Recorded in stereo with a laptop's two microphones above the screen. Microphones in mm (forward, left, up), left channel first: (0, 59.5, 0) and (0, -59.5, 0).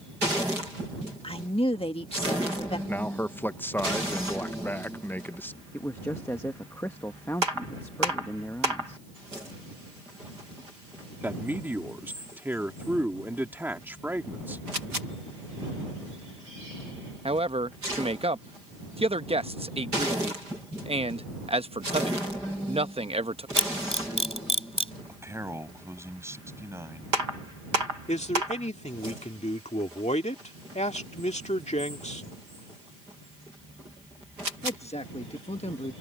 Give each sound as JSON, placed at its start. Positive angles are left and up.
{"t": 1.2, "sound": "a woman speaking", "side_deg": 55}
{"t": 2.9, "sound": "a man speaking", "side_deg": 20}
{"t": 5.7, "sound": "a man speaking", "side_deg": 20}
{"t": 11.2, "sound": "a man speaking", "side_deg": -15}
{"t": 17.2, "sound": "a man speaking", "side_deg": -60}
{"t": 23.6, "sound": "a camera shutter", "side_deg": 60}
{"t": 25.1, "sound": "a man speaking", "side_deg": -25}
{"t": 28.1, "sound": "a man speaking", "side_deg": 80}
{"t": 34.6, "sound": "a man speaking", "side_deg": 70}